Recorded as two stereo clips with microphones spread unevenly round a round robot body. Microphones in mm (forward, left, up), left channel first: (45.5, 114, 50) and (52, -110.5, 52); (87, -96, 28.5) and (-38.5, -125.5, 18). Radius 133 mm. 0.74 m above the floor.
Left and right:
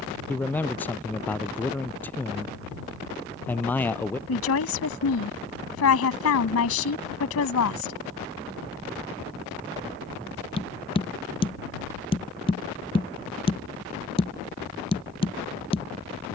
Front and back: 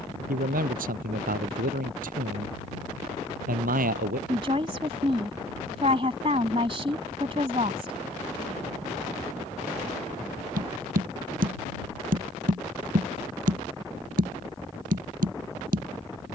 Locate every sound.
0.3 s a man speaking: 175° left
4.3 s a woman speaking: 125° left
10.6 s tapping: 160° left